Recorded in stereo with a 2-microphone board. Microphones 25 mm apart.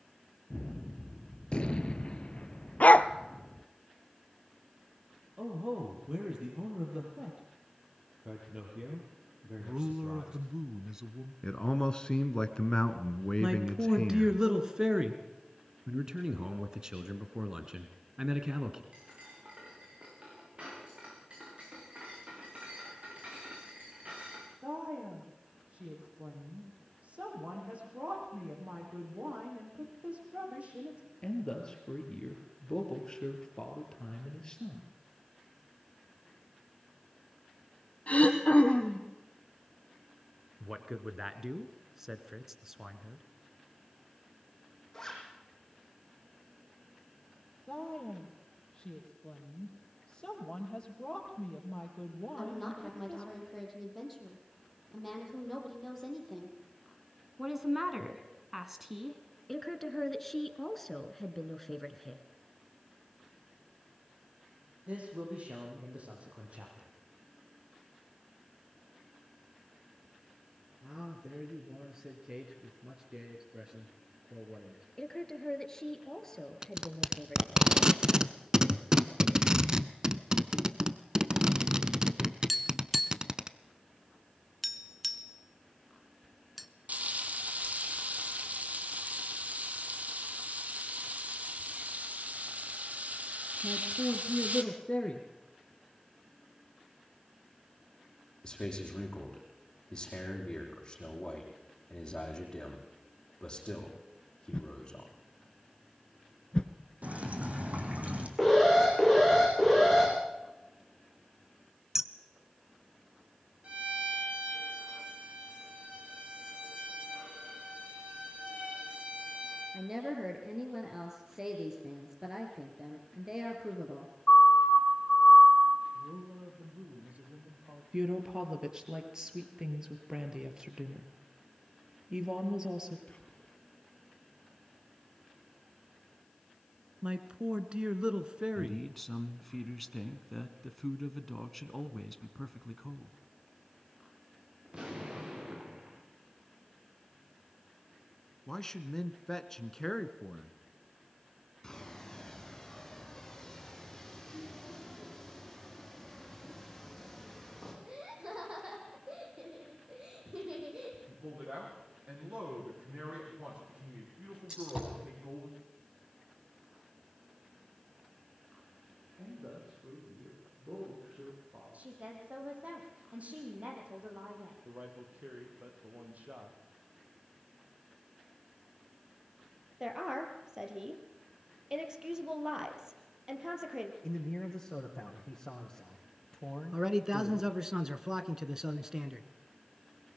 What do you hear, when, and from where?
0.5 s a gunshot: 40° left (ahead or behind), 1.5 m
2.8 s a dog barking: 70° left (ahead or behind), 0.7 m
5.4 s a man speaking: 35° right (ahead or behind), 4 m
9.6 s a man speaking: 25° right (ahead or behind), 1.2 m
11.4 s a man speaking: 30° left (ahead or behind), 1.3 m
13.4 s a man speaking: 30° right (ahead or behind), 2 m
15.9 s a man speaking: 30° right (ahead or behind), 1.6 m
18.9 s cutlery clinking: 50° right (ahead or behind), 9.5 m
24.6 s a woman speaking: 60° right (ahead or behind), 8 m
31.2 s a man speaking: 25° left (ahead or behind), 3.5 m
38.1 s throat clearing: 65° left (ahead or behind), 3 m
40.6 s a man speaking: 15° right (ahead or behind), 1.7 m
44.9 s a zipper: 15° left (ahead or behind), 7.5 m
47.7 s a woman speaking: 30° left (ahead or behind), 5 m
52.4 s a woman speaking: 5° right (ahead or behind), 6 m
57.4 s a woman speaking: 10° right (ahead or behind), 1.7 m
59.5 s a woman speaking: 10° left (ahead or behind), 1.9 m
64.9 s a man speaking: 60° right (ahead or behind), 5 m
70.8 s a man speaking: 25° right (ahead or behind), 3 m
75.0 s a woman speaking: 25° left (ahead or behind), 3 m
76.6 s tape being pulled: 30° right (ahead or behind), 0.8 m
82.5 s tapping: 5° right (ahead or behind), 1.0 m
86.9 s frying: 80° right, 1.3 m
93.6 s a man speaking: 40° left (ahead or behind), 2 m
98.4 s a man speaking: 25° left (ahead or behind), 6 m
104.5 s a whoosh: 40° left (ahead or behind), 1.3 m
107.0 s dripping: 65° right (ahead or behind), 3 m
108.4 s an alarm: 20° right (ahead or behind), 8 m
112.0 s hammering: 10° right (ahead or behind), 0.7 m
113.6 s a violin: 60° right (ahead or behind), 8 m
119.7 s a woman speaking: 20° right (ahead or behind), 3 m
124.3 s a siren: 45° left (ahead or behind), 3 m; by 125.7 s 40° left (ahead or behind), 4 m
126.0 s a man speaking: 65° right (ahead or behind), 4.5 m
127.9 s a woman speaking: 25° right (ahead or behind), 3.5 m
133.1 s whispering: 60° left (ahead or behind), 4 m
137.0 s a man speaking: 40° right (ahead or behind), 1.5 m
138.6 s a man speaking: 5° left (ahead or behind), 1.4 m
144.7 s an explosion: 40° right (ahead or behind), 4.5 m
148.5 s a man speaking: 15° left (ahead or behind), 1.3 m
151.6 s footsteps: 20° left (ahead or behind), 8.5 m; by 157.7 s 5° left (ahead or behind), 11 m
157.8 s laughter: 35° right (ahead or behind), 5.5 m
161.1 s a man speaking: 55° right (ahead or behind), 8 m
164.5 s a gunshot: 25° right (ahead or behind), 6 m
169.2 s a man speaking: 40° right (ahead or behind), 9 m
171.7 s a woman speaking: 70° right (ahead or behind), 6 m
174.7 s a man speaking: 75° right (ahead or behind), 4.5 m
179.8 s a woman speaking: 30° right (ahead or behind), 3.5 m
184.0 s a man speaking: 30° left (ahead or behind), 5 m
186.7 s a man speaking: 20° right (ahead or behind), 1.4 m